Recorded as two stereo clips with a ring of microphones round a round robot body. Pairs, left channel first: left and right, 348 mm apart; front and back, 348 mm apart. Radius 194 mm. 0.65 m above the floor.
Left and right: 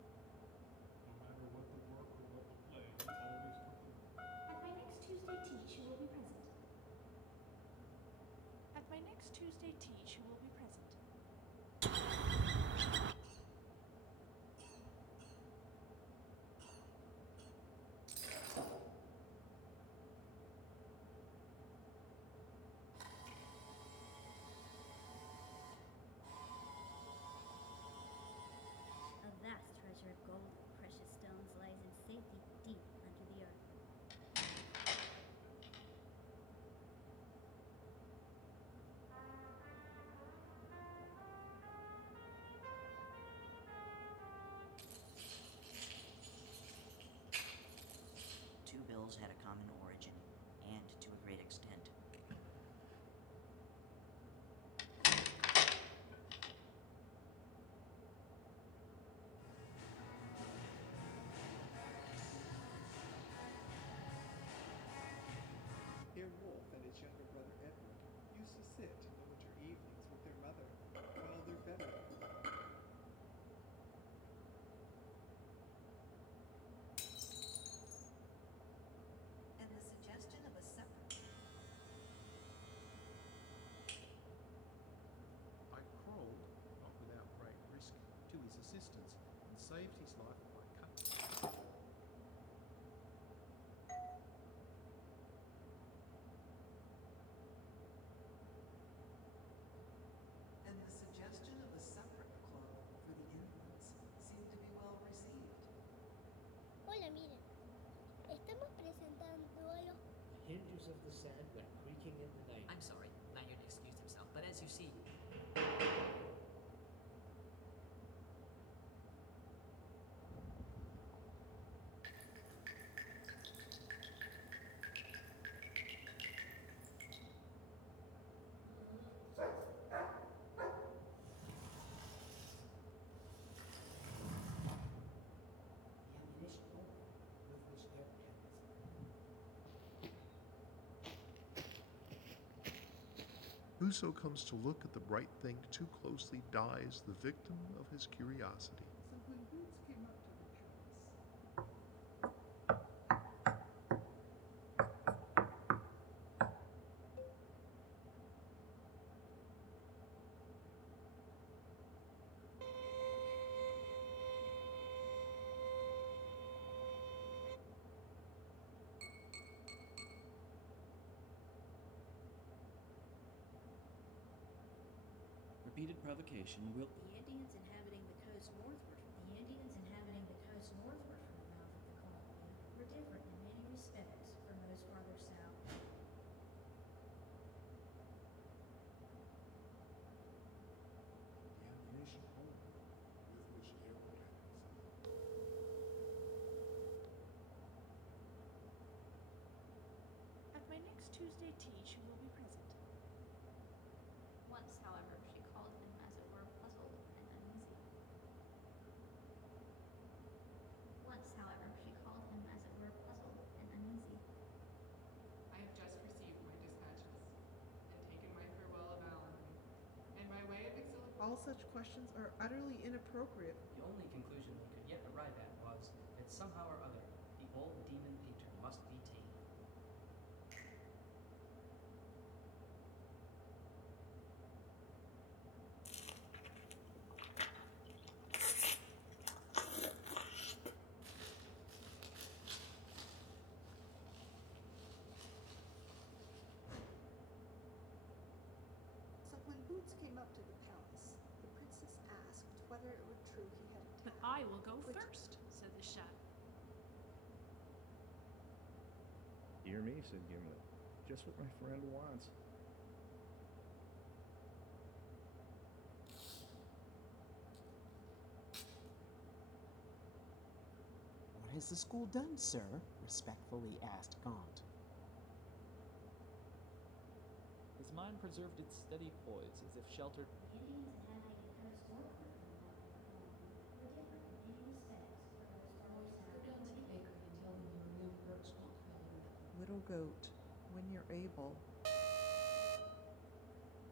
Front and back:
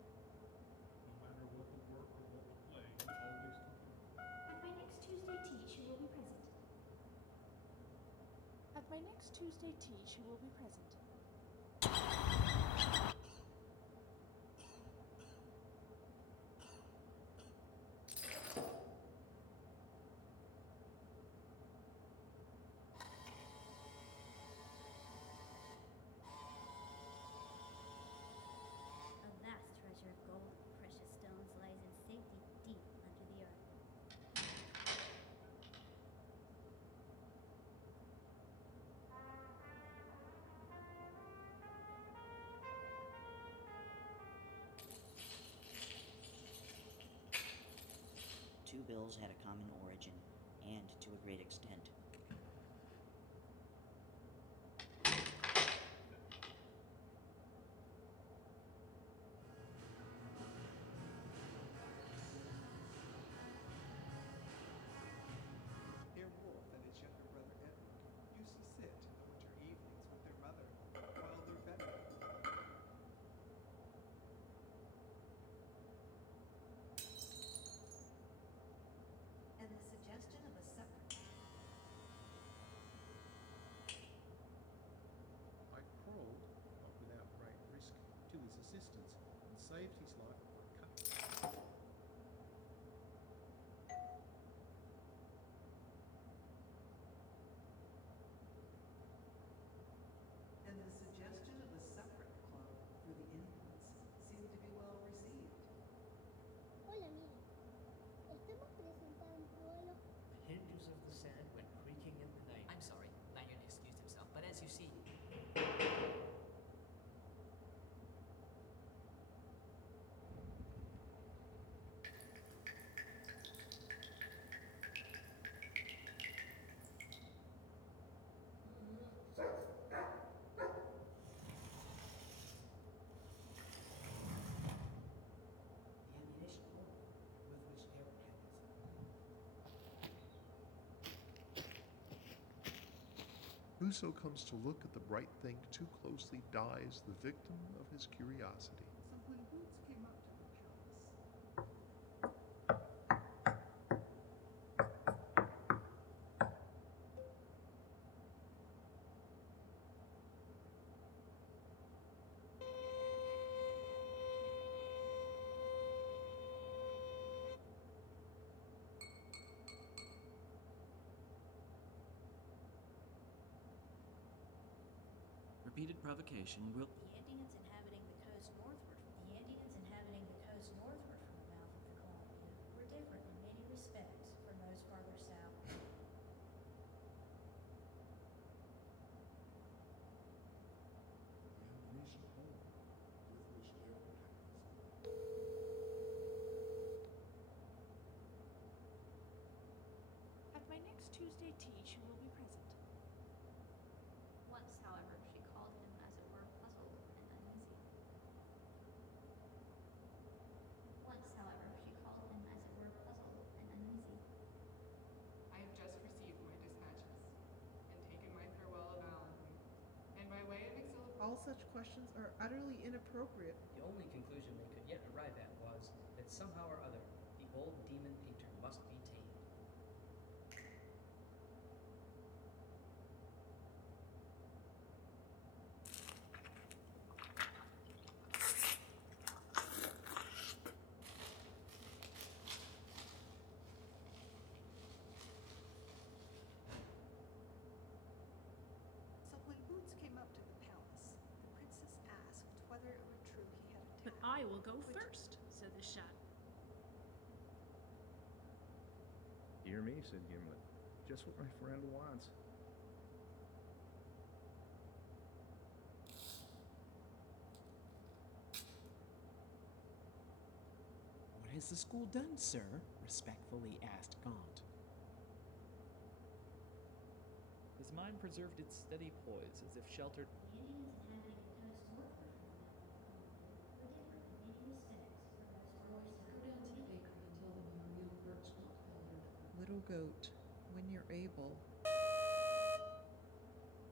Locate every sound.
1.0 s a man speaking: 55° right, 4.5 m
3.0 s a chime: 5° right, 2.5 m
4.5 s a woman speaking: 50° right, 6.5 m
8.7 s a woman speaking: 100° right, 1.1 m
11.8 s a bird: 30° right, 0.6 m
13.2 s a cough: 95° right, 3 m
18.1 s breaking glass: 95° right, 6 m
22.9 s a camera shutter: 85° right, 8.5 m
29.2 s a woman speaking: 45° left, 1.4 m
34.1 s a door slam: 125° left, 3.5 m
39.1 s a trumpet: 150° right, 5 m
44.8 s keys jangling: 85° right, 9.5 m
48.7 s a man speaking: 110° right, 1.2 m
52.1 s a splash: 45° right, 7 m
54.8 s a door slam: 85° left, 1.6 m
59.4 s singing: 125° left, 0.9 m
66.2 s a woman speaking: 25° left, 1.5 m
71.0 s dishes clattering: 160° right, 9 m
77.0 s dishes clattering: 130° left, 0.9 m
79.6 s a woman speaking: 90° left, 5.5 m
81.1 s a buzzer: 30° right, 4 m
85.7 s a man speaking: 130° left, 0.8 m
91.0 s breaking glass: 15° left, 2.5 m
93.9 s a doorbell: 10° left, 2 m
100.6 s a woman speaking: 85° left, 6 m
106.9 s a child speaking: 100° left, 0.6 m
110.3 s a man speaking: 15° right, 3 m
112.7 s a man speaking: 45° left, 2.5 m
115.1 s hammering: 70° right, 9 m
120.2 s a rattle: 160° left, 1.1 m
122.0 s dripping: 150° right, 5 m
128.7 s a dog barking: 115° right, 4.5 m
131.0 s a sliding door: 150° right, 4 m
136.1 s a man speaking: 135° right, 4.5 m
138.8 s footsteps: 160° left, 1.7 m; by 143.6 s 30° right, 1.2 m
143.8 s a man speaking: 50° left, 0.6 m
149.0 s a woman speaking: 145° left, 1.4 m
151.6 s knocking: 50° right, 0.7 m
157.2 s a cowbell: 40° left, 1.4 m
162.6 s a violin: 50° right, 0.8 m
169.0 s tapping: 125° right, 4 m
175.7 s a man speaking: 150° right, 0.8 m
177.0 s a woman speaking: 25° left, 1.7 m
179.2 s a woman speaking: 155° left, 4.5 m
185.6 s a whoosh: 115° right, 4.5 m
191.5 s a man speaking: 120° left, 5 m
195.0 s a phone ringing: 115° right, 1.4 m
200.5 s a woman speaking: 40° right, 1.4 m
204.5 s a woman speaking: 130° left, 2.5 m
211.0 s a woman speaking: 145° left, 5.5 m
215.5 s a woman speaking: 40° right, 6 m
221.2 s a woman speaking: 135° left, 1.2 m
223.7 s a man speaking: 60° right, 3.5 m
230.5 s a finger snap: 135° right, 9.5 m
235.8 s chewing: 25° left, 1.3 m
241.0 s footsteps: 150° right, 3.5 m; by 246.5 s 145° right, 8.5 m
246.6 s a whoosh: 175° left, 3.5 m
249.2 s a woman speaking: 10° right, 2.5 m
254.1 s a woman speaking: 130° right, 1.0 m
259.6 s a man speaking: 35° right, 0.7 m
266.1 s tape being pulled: straight behind, 3 m
271.3 s a woman speaking: 20° left, 0.7 m
277.8 s a man speaking: 150° right, 0.6 m
280.4 s a woman speaking: 130° right, 5.5 m
285.8 s a woman speaking: 125° right, 10 m
289.5 s a woman speaking: 165° left, 0.7 m
291.9 s an alarm: 95° right, 1.4 m